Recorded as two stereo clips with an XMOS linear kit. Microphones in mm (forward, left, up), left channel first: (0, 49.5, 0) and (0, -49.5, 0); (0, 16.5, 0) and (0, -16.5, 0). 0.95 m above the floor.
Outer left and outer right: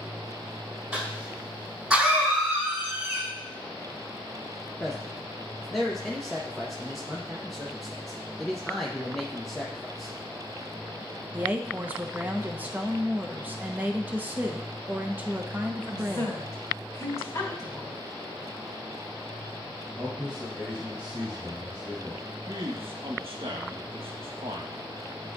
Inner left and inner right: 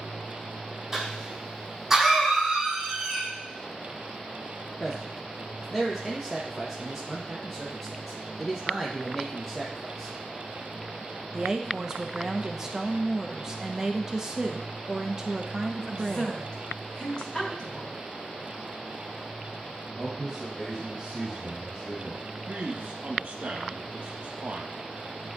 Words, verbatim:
President, if there is any sacrifice in this unhappy circumstance, it is I who am making the sacrifice. The acorns were ground in stone mortars and made into soup or into a kind of bread. Contemptible. Helpless of raising the seasoning as they were. Please understand that this was fine.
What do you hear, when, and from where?
0.9 s a cough: 10° right (ahead or behind), 4 m
4.8 s a man speaking: 5° left (ahead or behind), 0.8 m
11.3 s a woman speaking: 15° right (ahead or behind), 0.8 m
15.9 s a woman speaking: 35° left (ahead or behind), 3 m
19.9 s a man speaking: 25° right (ahead or behind), 2 m
22.5 s a man speaking: 65° right (ahead or behind), 1.3 m